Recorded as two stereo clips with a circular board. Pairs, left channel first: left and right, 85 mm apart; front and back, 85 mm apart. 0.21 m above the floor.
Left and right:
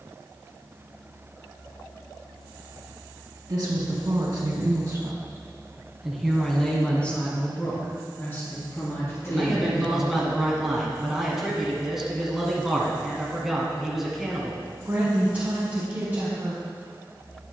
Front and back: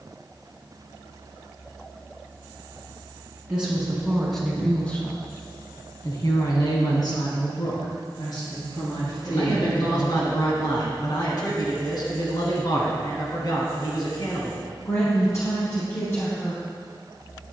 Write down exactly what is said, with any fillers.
This was the forest near Ingolstadt, and here I lay by the side of a brook, resting from my fatigue. It may have been caused by the bright light, but I attributed this to his loving heart, and I forgot that he was a cannibal. Grant me time to get to her.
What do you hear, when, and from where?
3.5 s a woman speaking: 105° right, 2 m; by 10.2 s 35° left, 4.5 m
9.2 s a man speaking: 5° right, 1.5 m
14.8 s a woman speaking: 35° right, 1.5 m